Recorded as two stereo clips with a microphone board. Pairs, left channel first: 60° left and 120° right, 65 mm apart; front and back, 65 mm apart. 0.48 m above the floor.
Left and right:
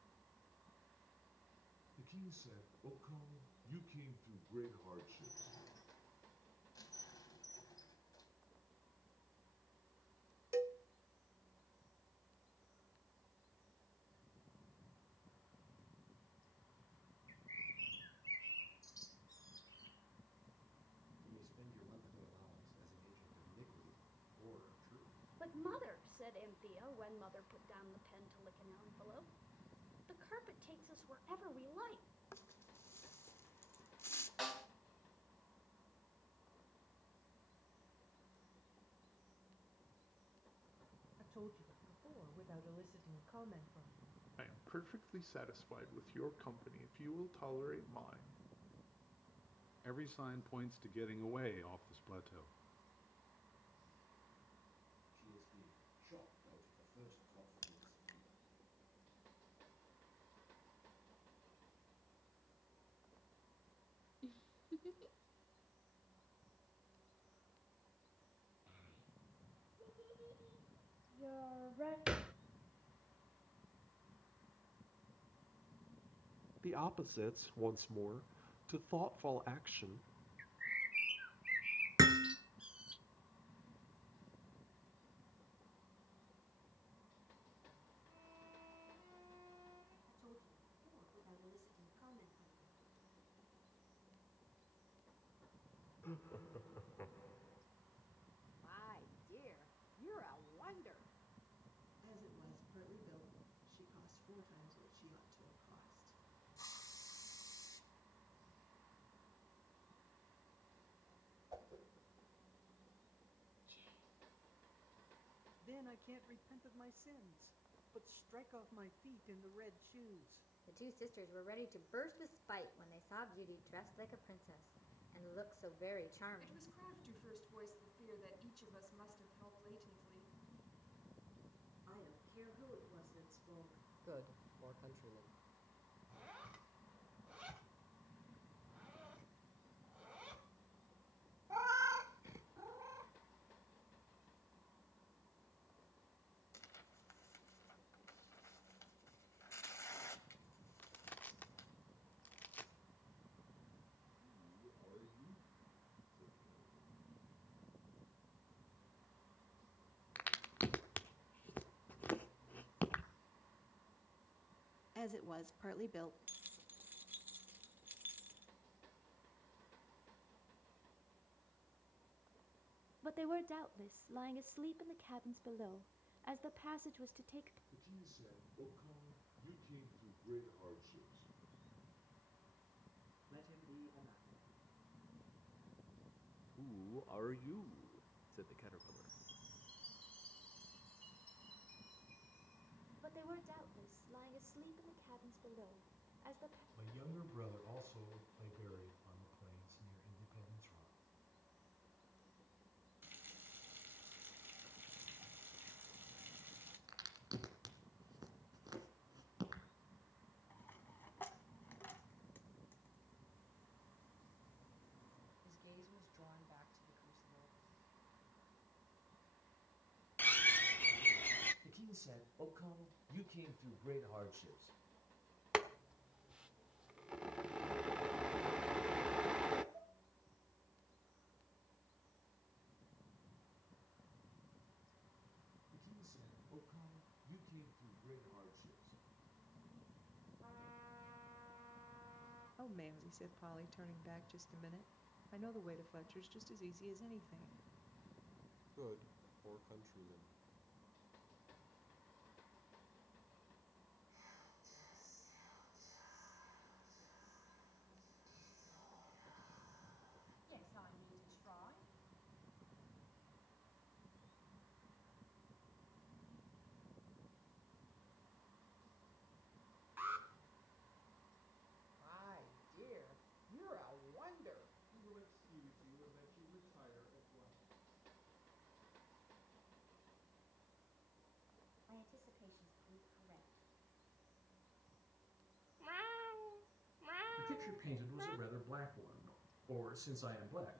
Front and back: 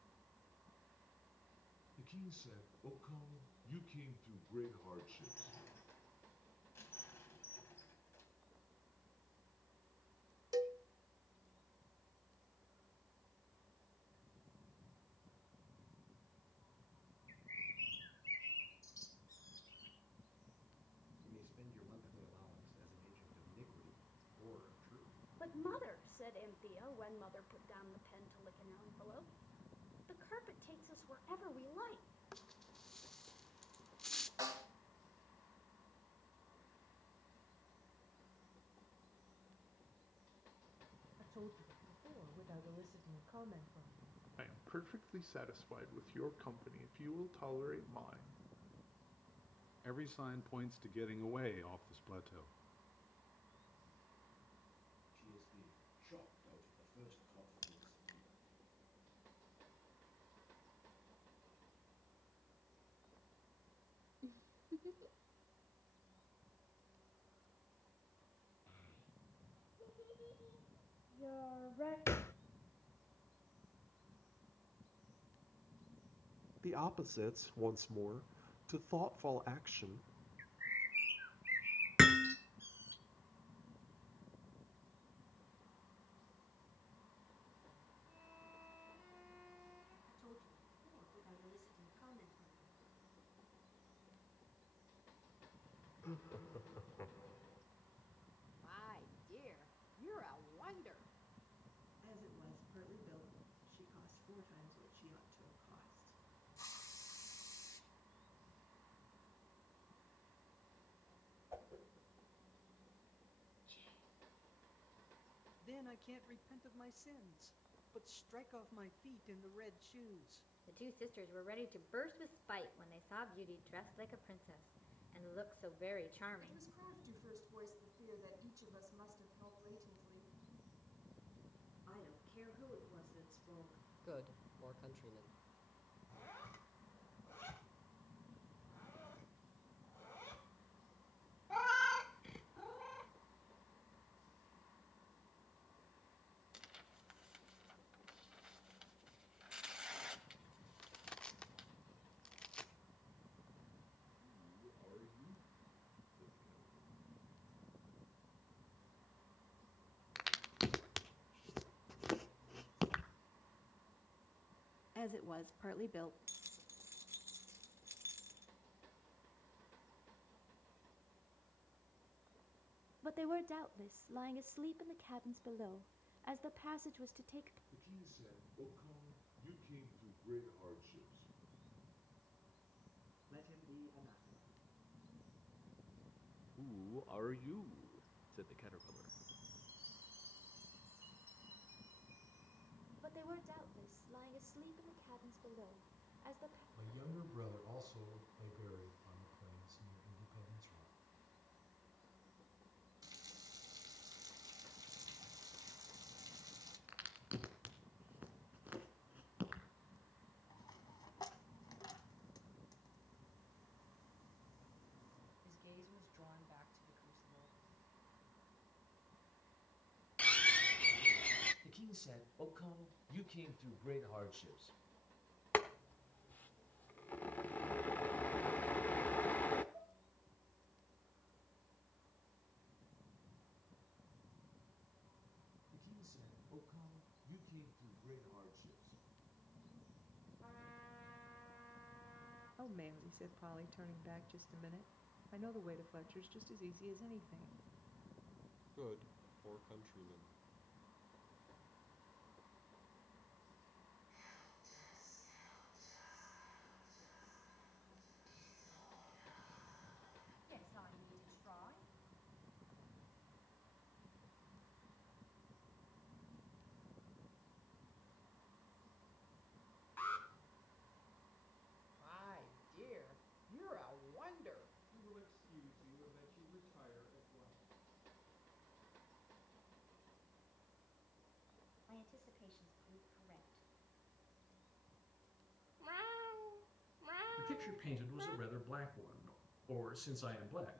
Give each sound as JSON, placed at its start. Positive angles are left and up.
{"t": 2.0, "sound": "a man speaking", "azimuth_deg": -75, "distance_m": 4.5}
{"t": 5.1, "sound": "dishes clattering", "azimuth_deg": 50, "distance_m": 2.5}
{"t": 10.5, "sound": "a cowbell", "azimuth_deg": -160, "distance_m": 0.6}
{"t": 17.3, "sound": "a bird", "azimuth_deg": 35, "distance_m": 3.0}
{"t": 21.2, "sound": "a man speaking", "azimuth_deg": -115, "distance_m": 6.0}
{"t": 25.4, "sound": "a woman speaking", "azimuth_deg": -55, "distance_m": 1.8}
{"t": 32.3, "sound": "a rattle", "azimuth_deg": 80, "distance_m": 0.9}
{"t": 34.4, "sound": "a snare drum", "azimuth_deg": 155, "distance_m": 4.0}
{"t": 41.2, "sound": "a woman speaking", "azimuth_deg": 170, "distance_m": 1.5}
{"t": 44.4, "sound": "a man speaking", "azimuth_deg": 130, "distance_m": 1.3}
{"t": 49.8, "sound": "a man speaking", "azimuth_deg": 40, "distance_m": 0.9}
{"t": 55.1, "sound": "a man speaking", "azimuth_deg": -80, "distance_m": 8.0}
{"t": 57.6, "sound": "a crack", "azimuth_deg": 30, "distance_m": 0.7}
{"t": 64.2, "sound": "a giggle", "azimuth_deg": 140, "distance_m": 1.1}
{"t": 68.7, "sound": "a child speaking", "azimuth_deg": -55, "distance_m": 1.7}
{"t": 72.1, "sound": "a thud", "azimuth_deg": -45, "distance_m": 0.5}
{"t": 76.6, "sound": "a man speaking", "azimuth_deg": -160, "distance_m": 0.9}
{"t": 80.4, "sound": "a bird", "azimuth_deg": 175, "distance_m": 0.7}
{"t": 82.0, "sound": "hammering", "azimuth_deg": -100, "distance_m": 1.6}
{"t": 88.1, "sound": "a violin", "azimuth_deg": -100, "distance_m": 4.0}
{"t": 90.1, "sound": "a woman speaking", "azimuth_deg": -85, "distance_m": 5.5}
{"t": 96.0, "sound": "laughter", "azimuth_deg": 25, "distance_m": 1.4}
{"t": 98.6, "sound": "a woman speaking", "azimuth_deg": 65, "distance_m": 1.2}
{"t": 102.0, "sound": "a woman speaking", "azimuth_deg": -120, "distance_m": 6.5}
{"t": 106.6, "sound": "a hiss", "azimuth_deg": 35, "distance_m": 2.0}
{"t": 111.5, "sound": "a whoosh", "azimuth_deg": -130, "distance_m": 1.8}
{"t": 113.7, "sound": "whispering", "azimuth_deg": -65, "distance_m": 2.5}
{"t": 115.6, "sound": "a man speaking", "azimuth_deg": -90, "distance_m": 1.2}
{"t": 120.7, "sound": "a woman speaking", "azimuth_deg": 60, "distance_m": 2.0}
{"t": 126.4, "sound": "a woman speaking", "azimuth_deg": 150, "distance_m": 5.0}
{"t": 131.9, "sound": "a woman speaking", "azimuth_deg": -75, "distance_m": 7.0}
{"t": 134.0, "sound": "a man speaking", "azimuth_deg": -90, "distance_m": 1.3}
{"t": 136.1, "sound": "a zipper", "azimuth_deg": -50, "distance_m": 3.0}
{"t": 141.5, "sound": "a cat meowing", "azimuth_deg": -85, "distance_m": 0.6}
{"t": 146.5, "sound": "tearing paper", "azimuth_deg": 105, "distance_m": 1.7}
{"t": 150.8, "sound": "crushing", "azimuth_deg": 55, "distance_m": 1.1}
{"t": 154.2, "sound": "a man speaking", "azimuth_deg": -115, "distance_m": 8.0}
{"t": 160.2, "sound": "a crack", "azimuth_deg": 90, "distance_m": 1.0}
{"t": 164.9, "sound": "a woman speaking", "azimuth_deg": -5, "distance_m": 0.7}
{"t": 166.3, "sound": "keys jangling", "azimuth_deg": -165, "distance_m": 1.0}
{"t": 173.0, "sound": "a woman speaking", "azimuth_deg": -150, "distance_m": 0.8}
{"t": 177.7, "sound": "a man speaking", "azimuth_deg": -130, "distance_m": 6.0}
{"t": 183.3, "sound": "a man speaking", "azimuth_deg": -135, "distance_m": 5.5}
{"t": 186.6, "sound": "a man speaking", "azimuth_deg": 55, "distance_m": 0.8}
{"t": 188.8, "sound": "a chime", "azimuth_deg": 135, "distance_m": 3.5}
{"t": 193.0, "sound": "a woman speaking", "azimuth_deg": -150, "distance_m": 2.0}
{"t": 196.8, "sound": "a man speaking", "azimuth_deg": -165, "distance_m": 4.5}
{"t": 203.0, "sound": "a running tap", "azimuth_deg": -175, "distance_m": 1.8}
{"t": 206.9, "sound": "a crack", "azimuth_deg": -115, "distance_m": 2.0}
{"t": 210.5, "sound": "a dropped coin", "azimuth_deg": 5, "distance_m": 1.7}
{"t": 215.4, "sound": "a woman speaking", "azimuth_deg": -140, "distance_m": 3.0}
{"t": 220.2, "sound": "a bird", "azimuth_deg": 50, "distance_m": 0.6}
{"t": 221.6, "sound": "a man speaking", "azimuth_deg": -80, "distance_m": 3.0}
{"t": 225.5, "sound": "boiling", "azimuth_deg": -50, "distance_m": 1.1}
{"t": 229.7, "sound": "dishes clattering", "azimuth_deg": -135, "distance_m": 6.0}
{"t": 235.7, "sound": "a man speaking", "azimuth_deg": -145, "distance_m": 4.5}
{"t": 240.4, "sound": "a trumpet", "azimuth_deg": -90, "distance_m": 5.5}
{"t": 242.6, "sound": "a woman speaking", "azimuth_deg": 150, "distance_m": 1.2}
{"t": 248.8, "sound": "a man speaking", "azimuth_deg": -110, "distance_m": 1.1}
{"t": 254.1, "sound": "whispering", "azimuth_deg": -90, "distance_m": 9.5}
{"t": 260.5, "sound": "a woman speaking", "azimuth_deg": 35, "distance_m": 3.5}
{"t": 270.0, "sound": "an alarm", "azimuth_deg": -60, "distance_m": 2.5}
{"t": 272.0, "sound": "a woman speaking", "azimuth_deg": -100, "distance_m": 1.8}
{"t": 274.9, "sound": "a woman speaking", "azimuth_deg": -70, "distance_m": 5.5}
{"t": 281.9, "sound": "a woman speaking", "azimuth_deg": -80, "distance_m": 3.0}
{"t": 285.8, "sound": "a cat meowing", "azimuth_deg": -175, "distance_m": 0.9}
{"t": 287.4, "sound": "a man speaking", "azimuth_deg": -90, "distance_m": 6.0}